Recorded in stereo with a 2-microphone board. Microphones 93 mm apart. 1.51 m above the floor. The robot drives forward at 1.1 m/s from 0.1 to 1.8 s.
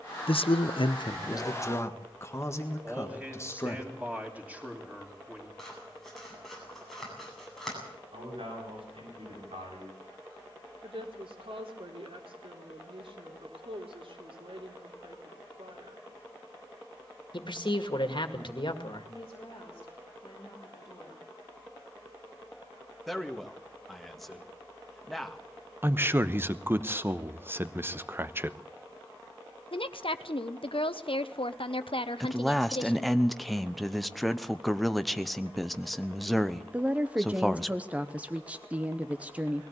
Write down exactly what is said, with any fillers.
This little infant was the drop causing the All cub to hands stray. stand by to trim her when Her death was caused by the accidental ignition of her clothes as she was lighting her pipe on fire. He perceived what had happened to the uproar. He is roused by a knock at the door. Very well, I answered. Now. I'm sure he's a good soul, said Missus Cratchit. The next afternoon, the girls fared forth on their platter hunting At last an end came to this dreadful guerrilla chasing business in Missouri. The letter for so Jane's post office reached the end of its journey.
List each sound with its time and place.
0.3 s a man speaking: 70° left (ahead or behind), 0.9 m; by 3.8 s 30° left (ahead or behind), 1.6 m
2.8 s a man speaking: 15° right (ahead or behind), 3 m
5.6 s scissors: 5° left (ahead or behind), 8.5 m
8.1 s a man speaking: 80° right, 9 m
10.8 s a woman speaking: 75° right (ahead or behind), 3.5 m
17.3 s a man speaking: 60° left (ahead or behind), 2 m
19.1 s a woman speaking: 35° left (ahead or behind), 4 m
23.1 s a man speaking: centre (ahead or behind), 1.7 m
25.8 s a man speaking: 25° right (ahead or behind), 0.9 m
29.7 s a woman speaking: 70° left (ahead or behind), 1.1 m
32.2 s a man speaking: centre (ahead or behind), 0.9 m
36.7 s a woman speaking: 15° right (ahead or behind), 0.8 m